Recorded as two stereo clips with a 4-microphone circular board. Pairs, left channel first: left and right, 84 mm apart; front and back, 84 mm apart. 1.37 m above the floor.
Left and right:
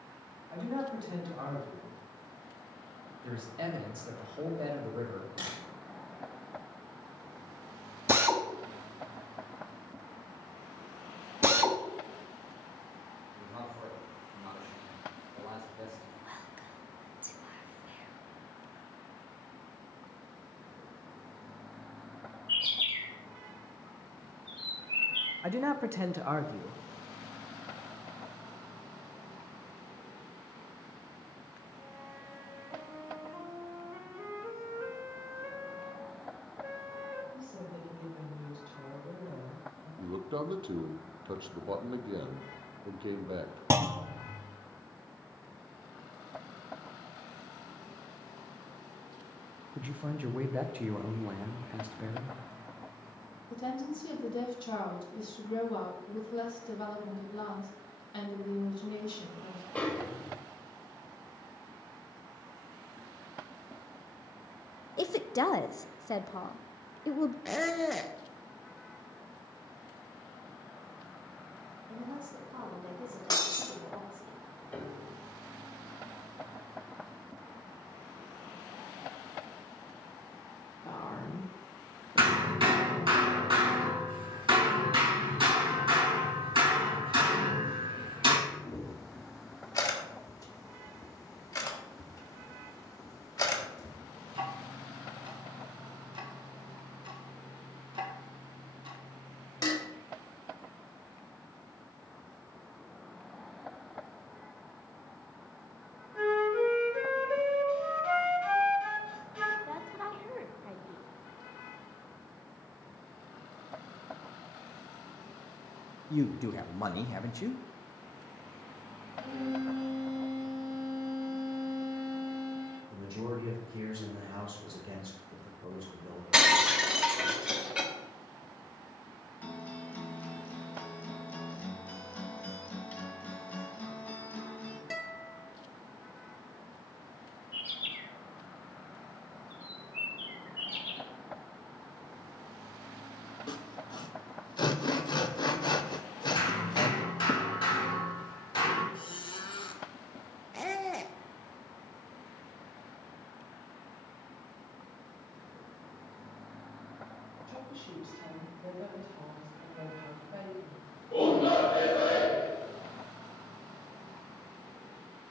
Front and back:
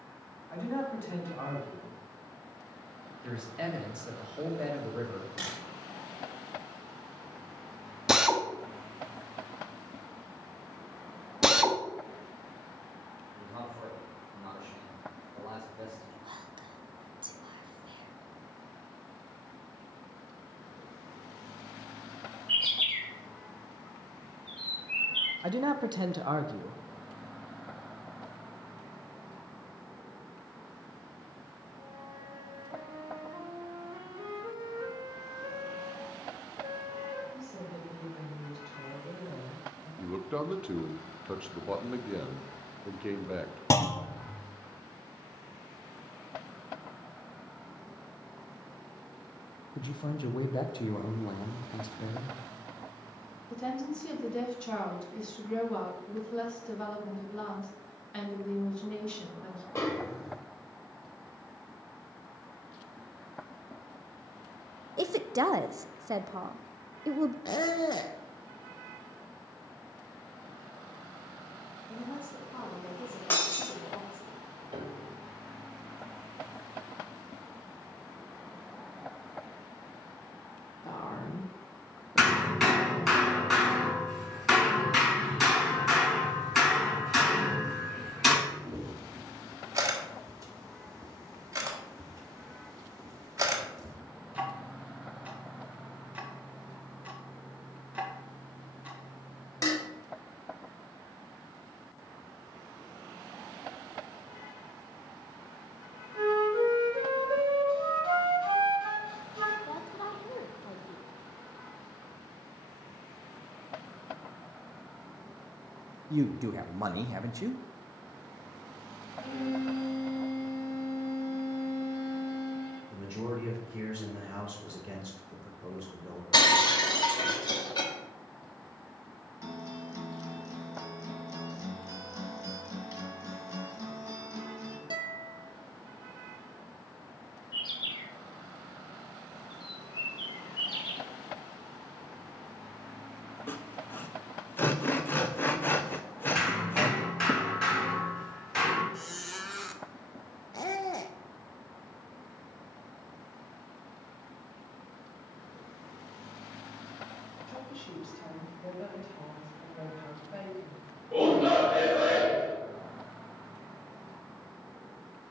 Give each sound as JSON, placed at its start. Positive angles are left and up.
{"t": 0.5, "sound": "a man speaking", "azimuth_deg": -65, "distance_m": 3.5}
{"t": 3.2, "sound": "a man speaking", "azimuth_deg": -100, "distance_m": 2.5}
{"t": 5.4, "sound": "a camera shutter", "azimuth_deg": -80, "distance_m": 4.5}
{"t": 8.1, "sound": "a drill", "azimuth_deg": -105, "distance_m": 0.9}
{"t": 13.3, "sound": "a man speaking", "azimuth_deg": -130, "distance_m": 2.5}
{"t": 16.2, "sound": "whispering", "azimuth_deg": -160, "distance_m": 0.9}
{"t": 22.5, "sound": "a bird", "azimuth_deg": -80, "distance_m": 3.5}
{"t": 25.4, "sound": "a man speaking", "azimuth_deg": -150, "distance_m": 0.7}
{"t": 31.8, "sound": "a flute", "azimuth_deg": -150, "distance_m": 1.7}
{"t": 37.3, "sound": "a woman speaking", "azimuth_deg": -85, "distance_m": 4.5}
{"t": 40.0, "sound": "a man speaking", "azimuth_deg": -105, "distance_m": 0.7}
{"t": 43.7, "sound": "a clunk", "azimuth_deg": -45, "distance_m": 0.6}
{"t": 49.8, "sound": "a man speaking", "azimuth_deg": -20, "distance_m": 1.0}
{"t": 53.5, "sound": "a woman speaking", "azimuth_deg": 75, "distance_m": 2.5}
{"t": 59.8, "sound": "a snare drum", "azimuth_deg": 25, "distance_m": 1.3}
{"t": 65.0, "sound": "a woman speaking", "azimuth_deg": 135, "distance_m": 0.5}
{"t": 67.5, "sound": "a squeak", "azimuth_deg": 0, "distance_m": 0.7}
{"t": 71.9, "sound": "a woman speaking", "azimuth_deg": -70, "distance_m": 2.5}
{"t": 73.3, "sound": "breaking glass", "azimuth_deg": 60, "distance_m": 2.0}
{"t": 74.7, "sound": "a piano", "azimuth_deg": 160, "distance_m": 1.5}
{"t": 80.8, "sound": "a woman speaking", "azimuth_deg": 45, "distance_m": 1.0}
{"t": 82.2, "sound": "hammering", "azimuth_deg": -90, "distance_m": 5.0}
{"t": 88.5, "sound": "a camera shutter", "azimuth_deg": 130, "distance_m": 1.6}
{"t": 94.3, "sound": "ticking", "azimuth_deg": -110, "distance_m": 1.6}
{"t": 99.6, "sound": "dishes clattering", "azimuth_deg": 50, "distance_m": 2.0}
{"t": 106.2, "sound": "a flute", "azimuth_deg": -165, "distance_m": 1.7}
{"t": 109.7, "sound": "a woman speaking", "azimuth_deg": -15, "distance_m": 1.0}
{"t": 116.1, "sound": "a man speaking", "azimuth_deg": 135, "distance_m": 0.6}
{"t": 119.2, "sound": "a violin", "azimuth_deg": -55, "distance_m": 3.0}
{"t": 122.9, "sound": "a man speaking", "azimuth_deg": -105, "distance_m": 4.0}
{"t": 126.3, "sound": "breaking glass", "azimuth_deg": -10, "distance_m": 1.2}
{"t": 129.4, "sound": "a guitar", "azimuth_deg": 150, "distance_m": 1.5}
{"t": 134.9, "sound": "a guitar", "azimuth_deg": -175, "distance_m": 1.2}
{"t": 137.5, "sound": "a bird", "azimuth_deg": -25, "distance_m": 2.5}
{"t": 143.5, "sound": "sawing", "azimuth_deg": 65, "distance_m": 0.7}
{"t": 146.3, "sound": "hammering", "azimuth_deg": 80, "distance_m": 4.0}
{"t": 148.9, "sound": "a squeak", "azimuth_deg": 90, "distance_m": 0.8}
{"t": 150.5, "sound": "a squeak", "azimuth_deg": 0, "distance_m": 0.6}
{"t": 157.5, "sound": "a woman speaking", "azimuth_deg": -80, "distance_m": 5.5}
{"t": 161.1, "sound": "a shout", "azimuth_deg": 100, "distance_m": 3.5}